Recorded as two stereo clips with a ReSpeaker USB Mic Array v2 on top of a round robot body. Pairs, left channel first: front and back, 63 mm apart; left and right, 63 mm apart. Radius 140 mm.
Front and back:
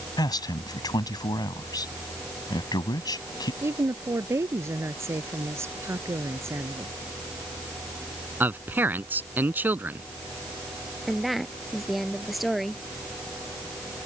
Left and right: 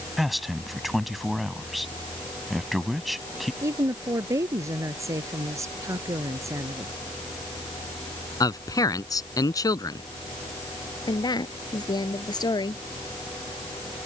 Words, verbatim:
past him for twenty-four hours, after which he... Even the poor babies are not safe from this popular insanity. Of parents and children. And that is the end of the story.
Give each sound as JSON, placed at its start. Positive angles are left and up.
{"t": 0.2, "sound": "a man speaking", "azimuth_deg": 0}
{"t": 3.6, "sound": "a woman speaking", "azimuth_deg": -135}
{"t": 8.4, "sound": "a man speaking", "azimuth_deg": 120}
{"t": 11.1, "sound": "a woman speaking", "azimuth_deg": 90}